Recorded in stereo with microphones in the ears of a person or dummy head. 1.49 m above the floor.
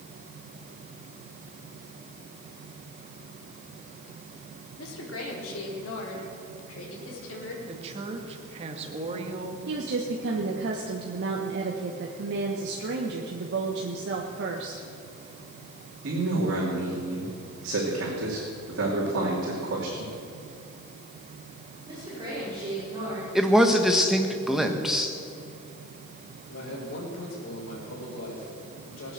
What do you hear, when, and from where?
4.8 s a woman speaking: 85° left, 3.5 m; by 7.6 s 80° left, 5 m
7.7 s a woman speaking: 35° right (ahead or behind), 1.8 m
9.7 s a woman speaking: 65° right (ahead or behind), 1.4 m
16.0 s a man speaking: 70° right (ahead or behind), 3 m
21.9 s a woman speaking: 25° right (ahead or behind), 4.5 m
23.4 s a man speaking: 5° right (ahead or behind), 1.3 m
26.5 s a man speaking: 75° left (ahead or behind), 4.5 m